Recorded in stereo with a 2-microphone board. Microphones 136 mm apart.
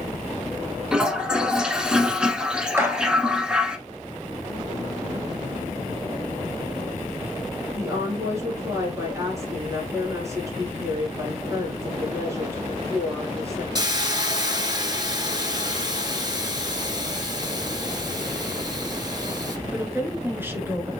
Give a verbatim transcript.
The envoys replied by asking that their message be carried by friends of the measure to the floor of the Senate. But if anything should go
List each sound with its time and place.
0.9 s a toilet flushing: 5° right (ahead or behind), 0.7 m
2.8 s a gunshot: 20° right (ahead or behind), 1.1 m
7.8 s a woman speaking: 25° right (ahead or behind), 1.8 m
13.8 s a hiss: 30° right (ahead or behind), 0.8 m
19.7 s a woman speaking: 15° right (ahead or behind), 1.3 m